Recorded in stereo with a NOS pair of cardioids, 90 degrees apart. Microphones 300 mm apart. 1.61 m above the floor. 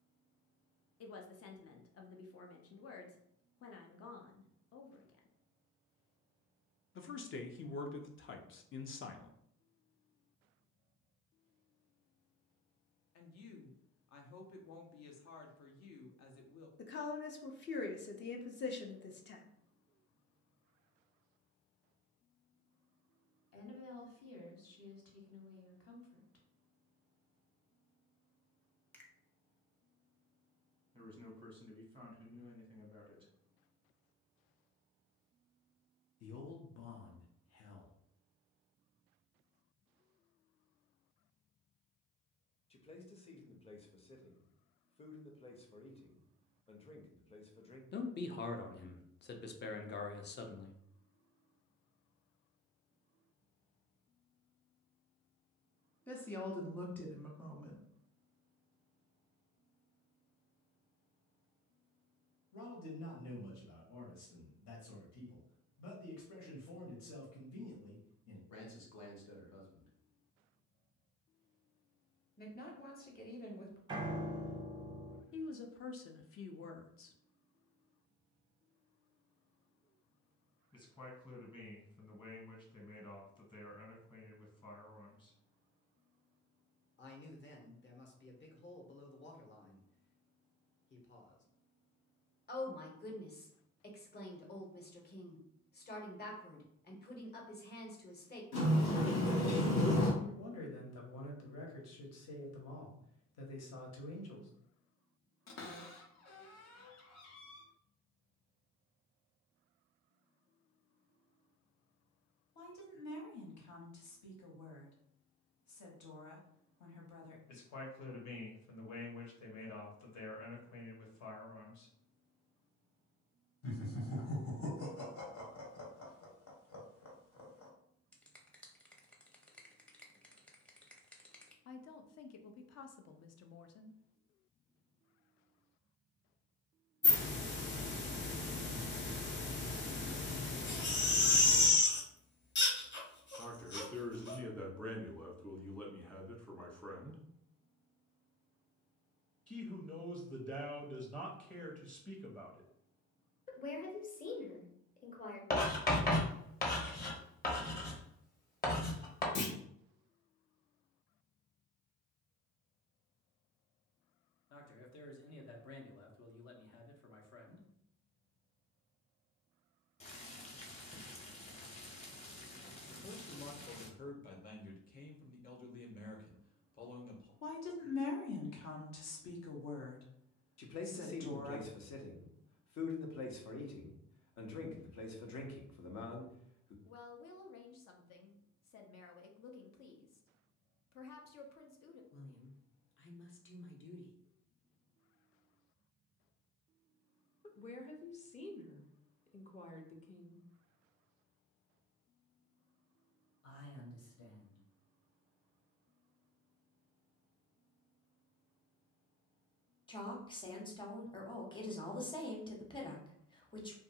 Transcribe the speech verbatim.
It was the sentiment of the before-mentioned words, "when I'm gone," over again. The first day he worked at the types in silence. And you, I hope it won't be as hard for you as it will. The colonists were furious at the imposition of this tax. Annabelle fears she has taken away her comfort. There was no person to be found who knew anything about it. The old bond held. She placed a seat in the place for sitting, food in the place for eating, and drink in the place for drinking. Don't be hard on him, said Miss Berengaria suddenly. Bessie Alden looked at him a moment. Ronald did not know much about artists and that sort of people, but the expression formed itself conveniently in Frances glanced at her husband. McNutt wants to get even with... He was a person of few words. It's quite clear to me, from the way in which they made off, that they are unacquainted with firearms. I knew then there must be a big hole below the waterline. He paused. "Oh, my goodness," exclaimed old Mister King, starting backward and putting up his hands to his face. No wonder then that one of the records should say at the mall that they saw two angels. "Why didn't Marion come to speak a word?" said Dora when her brother... It's quite clear to me, from the way in which they made off, that they are unacquainted with firearms. I don't think it will be possible, Mister Morton. Doctor, if there is any of that brandy left, will you let me have it for my friend? He who knows the Tao does not care to speak about it. "Where have you seen her?" inquired. Doctor, if there is any of that brandy left, will you let me have it for my friend? The first remark overheard by Lanyard came from the elderly American, following a... "Why didn't Marion come to speak a word?" She placed a seat in the place for sitting, food in the place for eating, and drink in the place for drinking for the man who... "Well, we'll arrange something," said Merriwig, looking pleased. "Perhaps your Prince Udo..." "William, I must do my duty." "Where have you seen her?" inquired the king. "I understand." "Chalk, sandstone, or oak, it is all the same to the Piddock, which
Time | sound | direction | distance
1.0 | a woman speaking | 50° left | 0.6 m
7.0 | a man speaking | 45° left | 0.5 m
13.2 | a woman speaking | 65° left | 0.7 m
16.8 | a woman speaking | 40° left | 0.6 m
23.5 | a woman speaking | 50° left | 1.1 m
28.9 | a finger snap | 5° left | 0.7 m
30.9 | a man speaking | 5° left | 0.8 m
36.2 | a man speaking | 55° left | 0.6 m
42.7 | a man speaking | 20° left | 0.7 m
47.9 | a man speaking | 35° left | 0.5 m
56.1 | a woman speaking | 5° left | 0.9 m
62.5 | a man speaking | 65° left | 1.1 m
68.5 | a man speaking | 70° left | 1.0 m
72.4 | a woman speaking | 30° left | 1.1 m
73.9 | a piano | 15° right | 0.5 m
75.3 | a woman speaking | 45° left | 0.6 m
80.7 | a man speaking | 15° left | 1.2 m
87.0 | a man speaking | 40° left | 0.9 m
92.5 | a woman speaking | 35° left | 1.0 m
98.5 | a sliding door | 65° left | 1.2 m
100.2 | a man speaking | 60° left | 1.0 m
105.5 | a cupboard door | 60° left | 0.8 m
112.5 | a woman speaking | 65° left | 1.1 m
117.5 | a man speaking | 65° left | 1.1 m
123.6 | laughter | 50° left | 1.1 m
128.1 | a finger snap | 5° left | 0.6 m
131.7 | a woman speaking | 55° left | 0.5 m
137.0 | a hiss | 40° left | 0.7 m
140.7 | a baby crying | 40° left | 1.1 m
143.4 | a man speaking | 5° left | 0.9 m
149.5 | a man speaking | 5° left | 0.6 m
153.5 | a woman speaking | 25° left | 0.9 m
155.5 | writing | 30° left | 1.0 m
159.3 | a clunk | 40° left | 0.7 m
164.5 | a man speaking | 60° left | 0.8 m
170.0 | boiling | 20° left | 0.9 m
172.9 | a man speaking | 30° left | 0.9 m
177.4 | a woman speaking | 65° left | 0.8 m
180.6 | a man speaking | 65° left | 0.8 m
186.8 | a woman speaking | 65° left | 0.6 m
192.1 | a woman speaking | 45° left | 0.9 m
197.4 | a woman speaking | 25° left | 0.6 m
203.4 | a man speaking | 60° left | 1.1 m
209.9 | a woman speaking | 15° left | 0.9 m